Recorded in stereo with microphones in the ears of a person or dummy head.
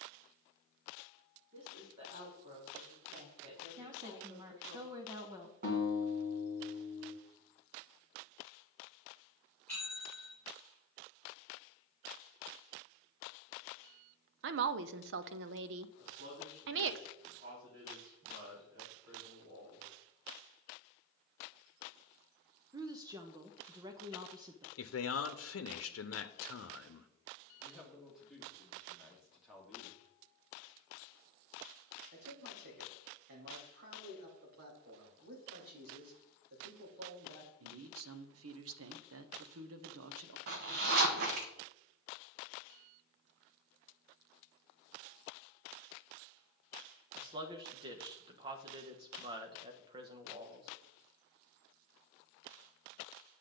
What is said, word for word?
This is the outro. Counts I can mark. Go where thou wilt. I'm always insulting a lady. I may ex- deposited his mud at prison walls. Through this jungle, directly opposite them. If they aren't finished in that time... We have little to do between the two nights to Tal'Vii. I took my ticket and marched proudly up the platform with my cheeses, the people falling back. Indeed, some feeders think that the food of a dog should... A sluggish ditch deposited its mud at the prison walls.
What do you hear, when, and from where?
1.5 s a woman speaking: 40° right (ahead or behind), 4 m
3.8 s a woman speaking: 20° right (ahead or behind), 0.6 m
5.6 s a guitar: 40° right (ahead or behind), 2 m
9.7 s a bell: centre (ahead or behind), 4.5 m
14.4 s a woman speaking: 65° right (ahead or behind), 0.6 m
16.0 s a man speaking: 70° right (ahead or behind), 3.5 m
22.7 s a woman speaking: 25° right (ahead or behind), 0.7 m
24.8 s a man speaking: 75° left (ahead or behind), 0.7 m
27.6 s a man speaking: 5° right (ahead or behind), 2.5 m
32.1 s a man speaking: 65° right (ahead or behind), 2.5 m
37.6 s a man speaking: 75° right (ahead or behind), 0.9 m
40.5 s a zipper: 55° right (ahead or behind), 1.0 m
47.1 s a man speaking: 35° right (ahead or behind), 1.1 m